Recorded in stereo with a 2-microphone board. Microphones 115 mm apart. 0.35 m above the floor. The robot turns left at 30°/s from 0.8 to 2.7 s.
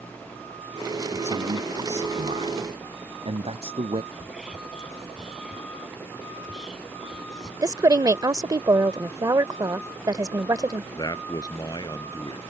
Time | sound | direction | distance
1.1 | a man speaking | 75° right | ?
4.1 | whispering | 5° right (ahead or behind) | ?
7.6 | a woman speaking | 35° right (ahead or behind) | ?
10.9 | a man speaking | 35° left (ahead or behind) | ?